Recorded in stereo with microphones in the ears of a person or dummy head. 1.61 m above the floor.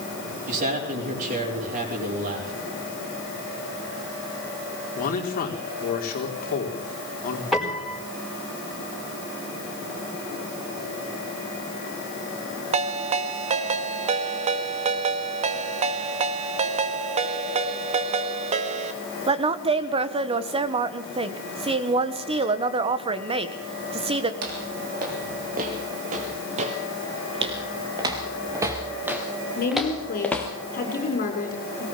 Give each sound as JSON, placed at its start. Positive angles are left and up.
{"t": 0.5, "sound": "a man speaking", "side_deg": -50, "distance_m": 4.5}
{"t": 5.0, "sound": "a man speaking", "side_deg": 45, "distance_m": 4.0}
{"t": 7.5, "sound": "a piano", "side_deg": -5, "distance_m": 4.5}
{"t": 12.7, "sound": "a ringtone", "side_deg": -40, "distance_m": 1.5}
{"t": 19.3, "sound": "a woman speaking", "side_deg": -30, "distance_m": 1.4}
{"t": 24.4, "sound": "footsteps", "side_deg": -55, "distance_m": 4.0}
{"t": 29.6, "sound": "a woman speaking", "side_deg": 50, "distance_m": 6.5}